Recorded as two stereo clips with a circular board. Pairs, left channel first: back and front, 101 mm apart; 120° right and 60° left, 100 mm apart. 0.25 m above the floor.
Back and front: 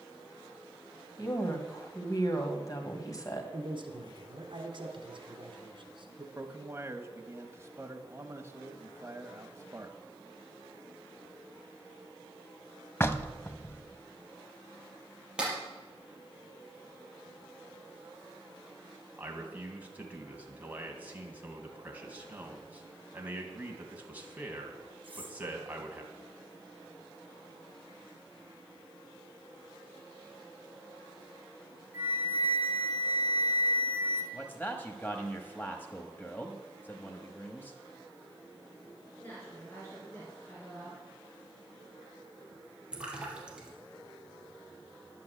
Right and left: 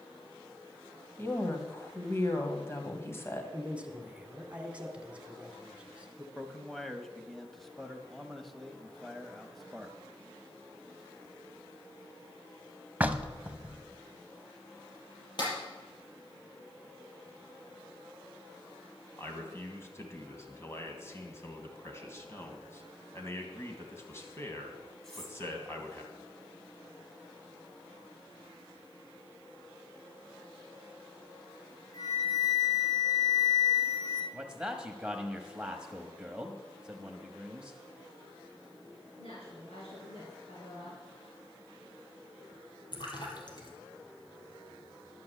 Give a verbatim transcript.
You are a queer old devil, he said. Invincible, I accepted his congratulations. The broken wires began to sputter ominously and fire out sparks. I refused to do this until I had seen some of the precious stones, and they agreed that this was fair, but said I would have "What's that you've got in your flask, old girl?" said one of the grooms.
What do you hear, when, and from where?
1.2 s a woman speaking: 165° right, 1.8 m
3.5 s a man speaking: 15° right, 2 m
6.3 s a man speaking: 35° right, 1.3 m
13.0 s knocking: 125° left, 0.8 m
15.4 s a clap: 80° right, 5 m
19.2 s a man speaking: 70° right, 2 m
25.0 s cutlery clinking: 35° right, 4 m
31.9 s a flute: 65° right, 1.9 m
34.3 s a man speaking: 130° left, 1.2 m
39.2 s a woman speaking: 115° right, 3.5 m
42.9 s a splash: 80° right, 2.5 m